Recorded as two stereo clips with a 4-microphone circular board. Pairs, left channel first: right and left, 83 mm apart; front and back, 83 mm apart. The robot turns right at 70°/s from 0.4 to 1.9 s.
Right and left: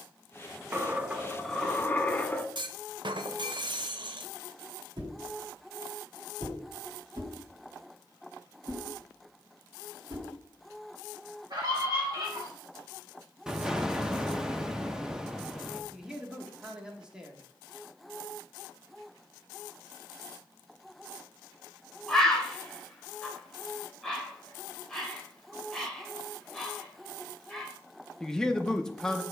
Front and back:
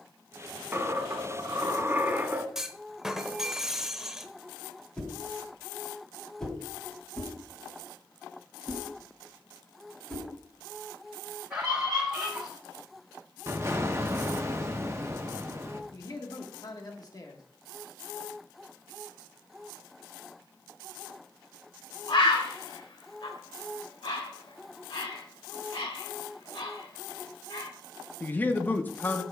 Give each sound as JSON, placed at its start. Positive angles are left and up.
{"t": 0.7, "sound": "a dropped coin", "azimuth_deg": 140, "distance_m": 0.6}
{"t": 2.5, "sound": "a clunk", "azimuth_deg": 95, "distance_m": 0.6}
{"t": 5.0, "sound": "a whoosh", "azimuth_deg": 80, "distance_m": 2.0}
{"t": 11.5, "sound": "a scream", "azimuth_deg": 105, "distance_m": 1.8}
{"t": 13.5, "sound": "an explosion", "azimuth_deg": 165, "distance_m": 0.7}
{"t": 15.9, "sound": "a man speaking", "azimuth_deg": 15, "distance_m": 1.1}
{"t": 22.1, "sound": "a bird", "azimuth_deg": -5, "distance_m": 1.5}
{"t": 28.2, "sound": "a man speaking", "azimuth_deg": -15, "distance_m": 0.6}